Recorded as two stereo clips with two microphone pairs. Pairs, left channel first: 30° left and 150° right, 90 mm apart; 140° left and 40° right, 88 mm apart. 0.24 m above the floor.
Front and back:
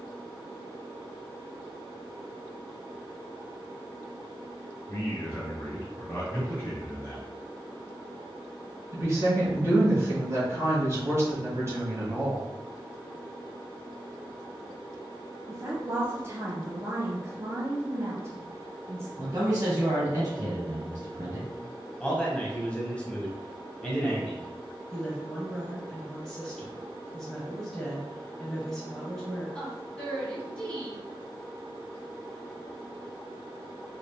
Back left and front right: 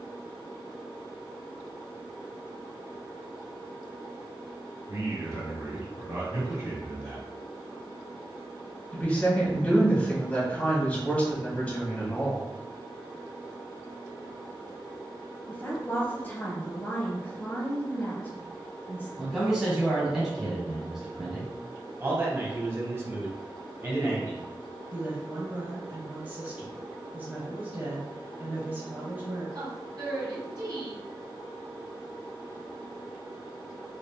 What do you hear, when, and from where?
4.9 s a man speaking: 10° right, 2.0 m
8.9 s a woman speaking: 160° right, 1.7 m
15.5 s a woman speaking: 175° right, 1.0 m
19.2 s a man speaking: 125° right, 1.4 m
22.0 s a man speaking: 30° right, 1.1 m
24.9 s a woman speaking: 40° right, 0.9 m
29.6 s a woman speaking: 45° right, 1.7 m